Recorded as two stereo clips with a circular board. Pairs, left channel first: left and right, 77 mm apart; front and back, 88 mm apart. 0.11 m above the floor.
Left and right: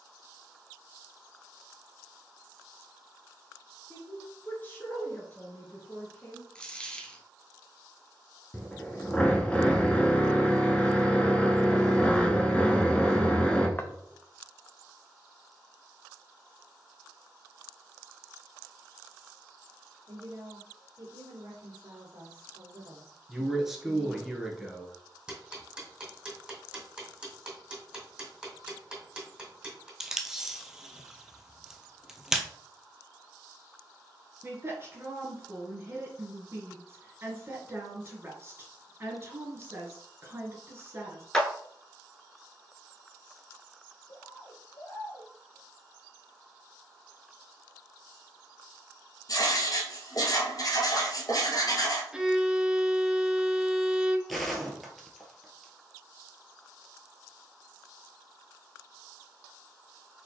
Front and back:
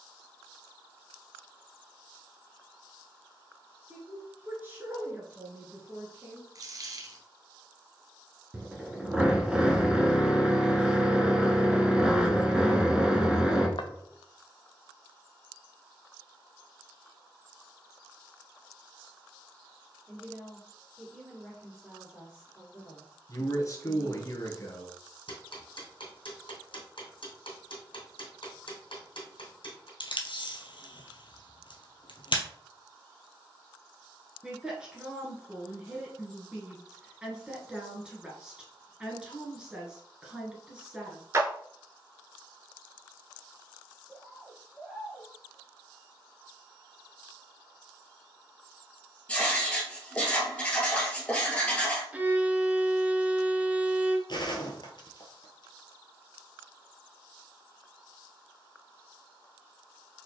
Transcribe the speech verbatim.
He would surely have told me before it came. And you know, it even reconciled us a little. You were at school a year ago. We fetched an armful and hid it in the weeds and sat down to rest. And Tom says, kind of sad,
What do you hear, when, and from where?
3.9 s a woman speaking: 135° left, 1.8 m
6.5 s a dropped coin: 165° left, 1.0 m
8.5 s a drill: 125° left, 0.8 m
13.8 s footsteps: 25° left, 0.7 m
20.1 s a woman speaking: 100° right, 2.5 m
23.3 s a man speaking: 5° right, 1.4 m
25.3 s ticking: 10° right, 2.5 m
30.0 s tape being pulled: 5° right, 0.8 m
34.4 s a woman speaking: 110° right, 1.7 m
41.3 s a clap: 160° left, 1.0 m
44.1 s a bird: 100° left, 1.6 m
49.3 s writing: 75° left, 1.4 m
52.1 s a violin: 150° right, 0.6 m
54.3 s a gunshot: straight ahead, 1.1 m